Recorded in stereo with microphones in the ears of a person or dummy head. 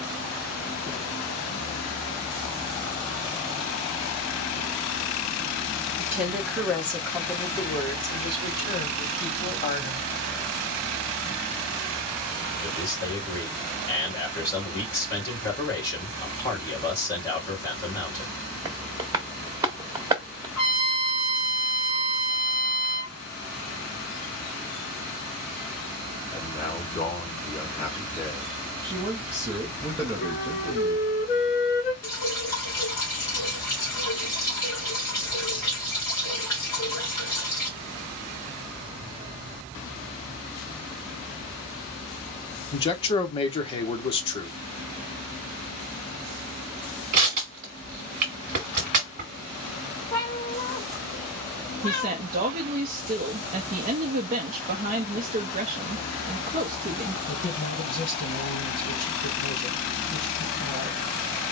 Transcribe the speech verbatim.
Tender caress accompanied the words of his return with equal ardor. With this they agreed, and after some weeks spent in preparation, a party of us set out for Phantom Mountain. And now dawned the unhappy day. 请问此我等的瑞珍公主。 Conjecture of Major Hayward was true. He sat doggedly still at the end of a bench behind Mister Gresham and close to him. It did not exist in elements which he could measure, which he could power.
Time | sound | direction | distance
6.0 | a woman speaking | 10° right (ahead or behind) | 1.3 m
12.6 | a man speaking | 20° left (ahead or behind) | 2.5 m
18.6 | tapping | 15° right (ahead or behind) | 0.9 m
20.6 | a trumpet | 20° left (ahead or behind) | 3 m
26.3 | a man speaking | 35° left (ahead or behind) | 2.5 m
28.8 | a man speaking | 20° right (ahead or behind) | 1.3 m
30.2 | a flute | 35° left (ahead or behind) | 1.5 m
32.0 | dripping | 20° left (ahead or behind) | 3 m
42.7 | a man speaking | 30° left (ahead or behind) | 1.0 m
47.1 | crushing | 40° right (ahead or behind) | 1.7 m
50.1 | a cat meowing | 20° left (ahead or behind) | 2.5 m
51.8 | a woman speaking | 30° right (ahead or behind) | 0.7 m
57.3 | a man speaking | 45° left (ahead or behind) | 2.5 m